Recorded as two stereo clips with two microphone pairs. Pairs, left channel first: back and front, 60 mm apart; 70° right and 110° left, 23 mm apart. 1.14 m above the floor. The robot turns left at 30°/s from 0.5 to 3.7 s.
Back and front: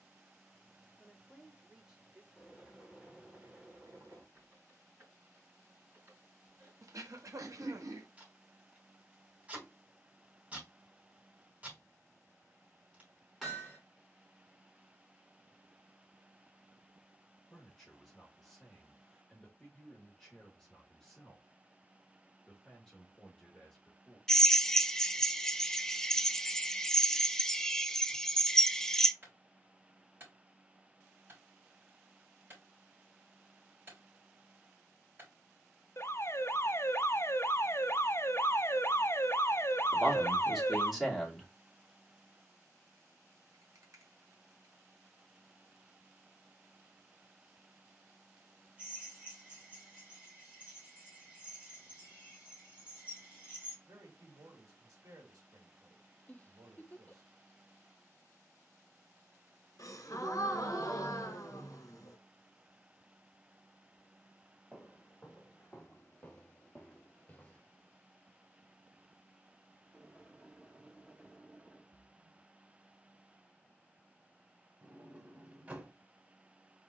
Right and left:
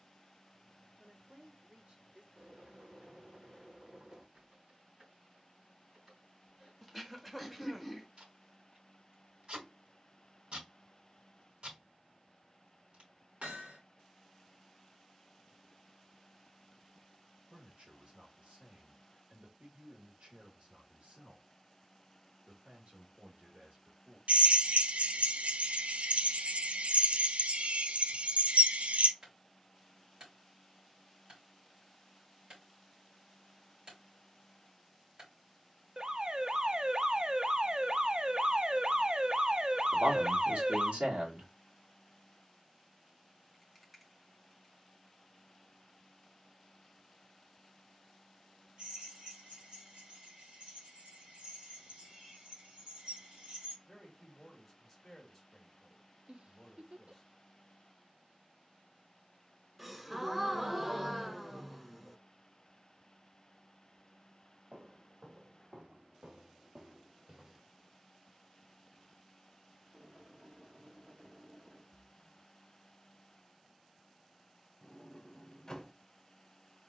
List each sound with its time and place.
1.0 s a woman speaking: 100° left, 2.5 m; by 2.3 s 65° left, 2.5 m
2.4 s boiling: 95° left, 1.9 m; by 4.2 s 55° left, 1.9 m
4.3 s a squeak: 45° left, 3.5 m
6.8 s throat clearing: 20° left, 1.0 m
8.2 s tape being pulled: 65° left, 3.5 m
13.4 s hammering: 85° left, 3 m
17.5 s a man speaking: 95° left, 2 m
24.3 s a drill: 95° left, 0.6 m
29.2 s a clunk: 50° left, 3.5 m
36.0 s an alarm: 150° left, 0.6 m
39.9 s a man speaking: 85° left, 2.5 m
43.5 s a rattle: 15° left, 1.5 m
48.8 s a drill: 70° left, 3 m
53.9 s a man speaking: 5° left, 2.5 m
56.3 s a giggle: 115° left, 0.7 m
59.8 s a gasp: 170° right, 1.3 m
64.7 s footsteps: 95° left, 2.5 m; by 67.6 s 165° left, 1.2 m
69.9 s boiling: 65° left, 1.2 m
71.9 s a splash: 20° right, 0.6 m
74.8 s a sliding door: 35° right, 1.1 m